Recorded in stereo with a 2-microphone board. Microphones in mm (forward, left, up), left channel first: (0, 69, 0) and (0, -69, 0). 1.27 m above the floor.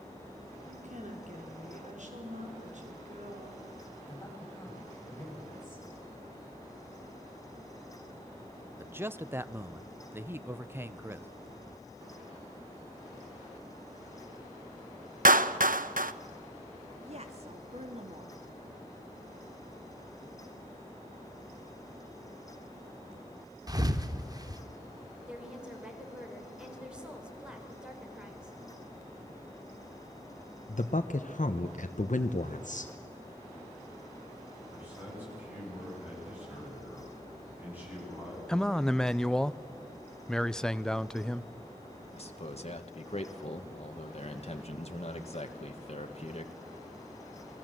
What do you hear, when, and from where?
0.7 s a woman speaking: 60° right (ahead or behind), 4.5 m
4.0 s a man speaking: 15° left (ahead or behind), 7.5 m
8.8 s a man speaking: 15° right (ahead or behind), 0.7 m
15.2 s a clap: 85° right, 0.9 m
17.0 s a woman speaking: 50° right (ahead or behind), 2.5 m
23.7 s a thud: 30° right (ahead or behind), 1.2 m
25.3 s a woman speaking: 5° right (ahead or behind), 4.5 m
30.7 s a man speaking: 65° left (ahead or behind), 0.9 m
34.7 s a man speaking: 15° right (ahead or behind), 10 m
38.5 s a man speaking: 5° left (ahead or behind), 0.6 m
42.1 s a man speaking: 50° left (ahead or behind), 1.5 m